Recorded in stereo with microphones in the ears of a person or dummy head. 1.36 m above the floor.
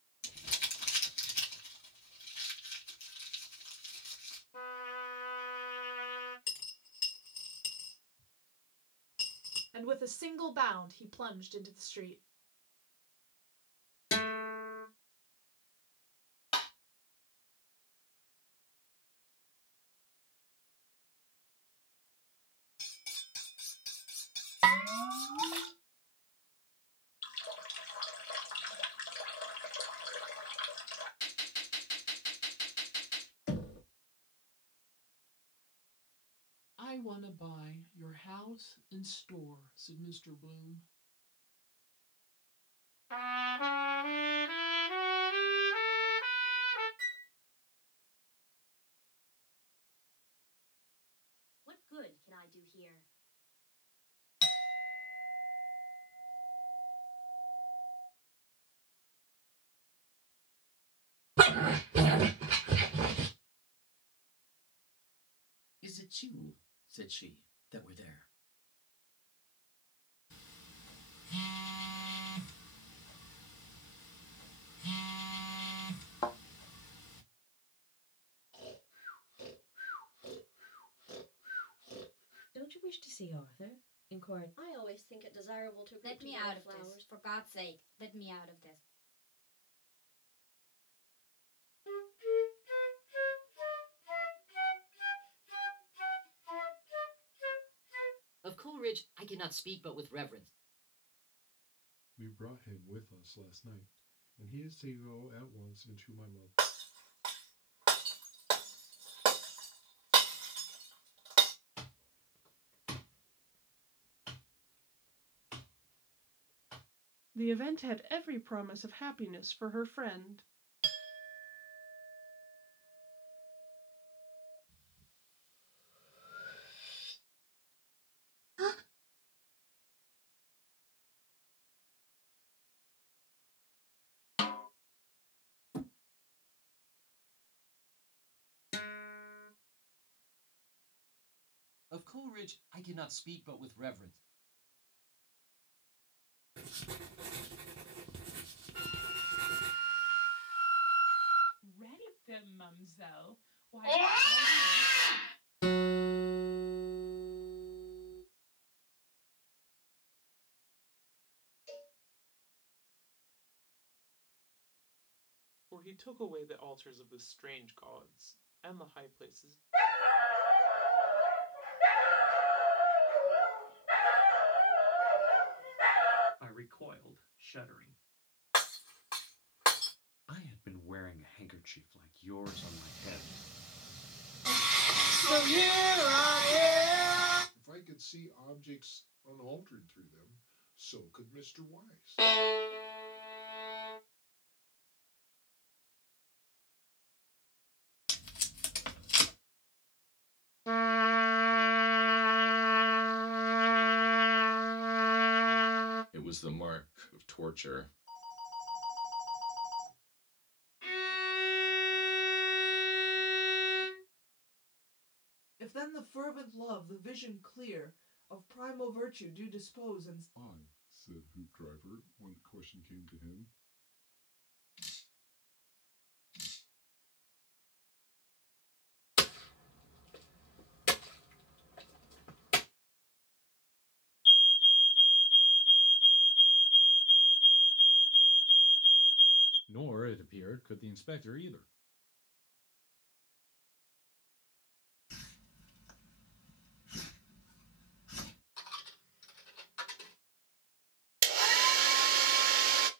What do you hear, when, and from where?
0.2 s crumpling: 60° left (ahead or behind), 2 m
4.5 s a trumpet: 50° left (ahead or behind), 1.0 m
6.5 s a dropped coin: 50° left (ahead or behind), 1.8 m
9.7 s a woman speaking: 70° right (ahead or behind), 0.7 m
14.1 s a guitar: 65° left (ahead or behind), 1.1 m
16.5 s tapping: 30° left (ahead or behind), 0.8 m
22.8 s cutlery clinking: 55° left (ahead or behind), 3 m
24.6 s a bell: 10° right (ahead or behind), 1.6 m
27.2 s a running tap: 50° left (ahead or behind), 1.3 m
31.2 s a gunshot: 55° left (ahead or behind), 1.7 m
33.5 s knocking: 60° left (ahead or behind), 0.7 m
36.8 s a woman speaking: 65° left (ahead or behind), 1.7 m
43.1 s a trumpet: 85° left, 1.5 m
47.0 s a flute: 40° right (ahead or behind), 0.8 m
51.7 s a woman speaking: 80° left, 2 m
54.4 s a clink: 70° left (ahead or behind), 1.1 m
61.4 s a dog barking: 25° right (ahead or behind), 1.2 m
65.8 s a man speaking: 80° left, 1.1 m
70.3 s a phone buzzing: 70° left (ahead or behind), 2.5 m
76.2 s a thud: 20° left (ahead or behind), 0.8 m
78.5 s snoring: 45° left (ahead or behind), 1.6 m
82.5 s a woman speaking: 50° left (ahead or behind), 1.8 m
84.6 s a woman speaking: 60° left (ahead or behind), 2.5 m
86.0 s a woman speaking: 70° left (ahead or behind), 1.7 m
91.9 s a flute: 40° left (ahead or behind), 0.7 m
98.4 s a man speaking: 10° right (ahead or behind), 1.1 m
102.2 s a man speaking: 65° left (ahead or behind), 3 m
106.6 s breaking glass: 15° right (ahead or behind), 0.8 m
111.8 s an alarm clock: 10° left (ahead or behind), 0.7 m
117.3 s a woman speaking: 15° right (ahead or behind), 0.7 m
120.8 s a clink: 40° right (ahead or behind), 0.7 m
124.7 s breathing: 40° left (ahead or behind), 1.6 m
128.6 s a gasp: 60° right (ahead or behind), 0.6 m
134.4 s a snare drum: 35° left (ahead or behind), 0.5 m
135.7 s a thud: 50° left (ahead or behind), 2.5 m
138.7 s a guitar: 50° left (ahead or behind), 0.6 m
141.9 s a man speaking: 60° right (ahead or behind), 0.8 m
146.6 s writing: 20° right (ahead or behind), 0.5 m
148.8 s a flute: 50° left (ahead or behind), 1.7 m
151.6 s a woman speaking: 70° left (ahead or behind), 2.5 m
153.8 s a scream: 85° left, 3 m
155.6 s a guitar: 75° left (ahead or behind), 3 m
161.7 s a cowbell: 55° left (ahead or behind), 1.9 m
165.7 s a woman speaking: 10° right (ahead or behind), 1.1 m
169.7 s a dog barking: 30° left (ahead or behind), 0.8 m
176.4 s a man speaking: 90° left, 1.9 m
178.5 s breaking glass: 20° left (ahead or behind), 1.0 m
180.3 s a man speaking: 65° left (ahead or behind), 0.6 m
182.5 s singing: centre (ahead or behind), 0.6 m
187.6 s a man speaking: 75° left (ahead or behind), 1.3 m
192.2 s a violin: 20° left (ahead or behind), 0.7 m
198.1 s tape being pulled: 50° left (ahead or behind), 1.5 m
200.7 s a trumpet: 15° left (ahead or behind), 0.7 m
206.1 s a man speaking: 65° left (ahead or behind), 1.0 m
208.1 s a phone ringing: 80° left, 1.7 m
210.8 s a violin: 55° left (ahead or behind), 2 m
215.6 s a woman speaking: 60° left (ahead or behind), 1.2 m
220.3 s a man speaking: 85° left, 3 m
224.8 s dripping: 35° left (ahead or behind), 1.6 m
229.2 s hammering: 55° left (ahead or behind), 1.6 m
234.2 s a fire alarm: 30° left (ahead or behind), 1.1 m
239.7 s a man speaking: 65° left (ahead or behind), 0.5 m
245.1 s a whoosh: 75° left (ahead or behind), 3 m
248.6 s a dropped coin: 65° left (ahead or behind), 2.5 m
251.2 s a hair dryer: 50° right (ahead or behind), 0.8 m